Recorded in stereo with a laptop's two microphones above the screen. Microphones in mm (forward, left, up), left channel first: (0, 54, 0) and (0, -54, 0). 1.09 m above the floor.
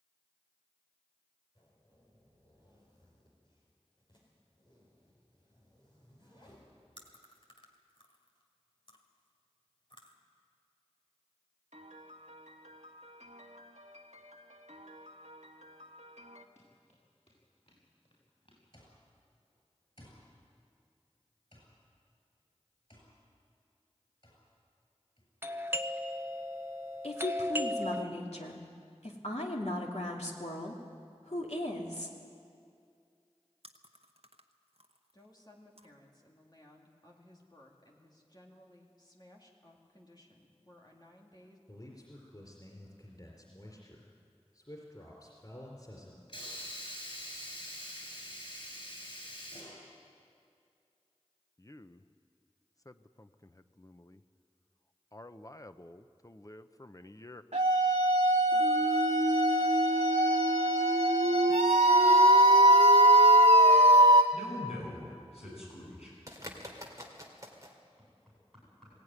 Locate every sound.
1.6 s a zipper: 45° left (ahead or behind), 4.5 m
7.0 s chewing: 50° left (ahead or behind), 1.9 m
11.7 s a piano: 85° right, 1.3 m
16.6 s running footsteps: 70° left (ahead or behind), 9.5 m; by 18.6 s 55° left (ahead or behind), 10.5 m
18.7 s an alarm clock: 55° left (ahead or behind), 8 m
25.4 s a doorbell: 20° right (ahead or behind), 0.8 m
27.0 s a woman speaking: 70° left (ahead or behind), 2.5 m
33.6 s chewing: 60° right (ahead or behind), 1.0 m
35.1 s a woman speaking: 35° left (ahead or behind), 2.5 m
41.7 s a man speaking: 35° left (ahead or behind), 4 m
46.3 s a hiss: 55° left (ahead or behind), 7.5 m
51.6 s a man speaking: 30° left (ahead or behind), 0.7 m
57.5 s a scream: 70° right (ahead or behind), 0.7 m
64.3 s a man speaking: 70° left (ahead or behind), 9 m
66.3 s a bird: 30° right (ahead or behind), 2 m
68.0 s knocking: 5° left (ahead or behind), 8.5 m